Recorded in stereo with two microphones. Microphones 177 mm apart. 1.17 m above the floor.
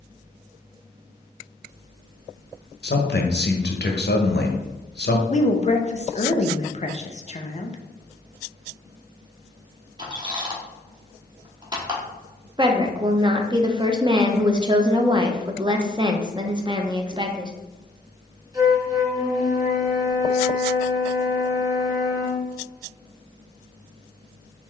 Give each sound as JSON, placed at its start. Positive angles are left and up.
{"t": 2.8, "sound": "a man speaking", "side_deg": 75, "distance_m": 0.9}
{"t": 5.3, "sound": "a woman speaking", "side_deg": 40, "distance_m": 0.6}
{"t": 10.0, "sound": "a squeak", "side_deg": -25, "distance_m": 1.0}
{"t": 12.6, "sound": "a woman speaking", "side_deg": -25, "distance_m": 0.6}
{"t": 18.5, "sound": "a flute", "side_deg": -20, "distance_m": 1.4}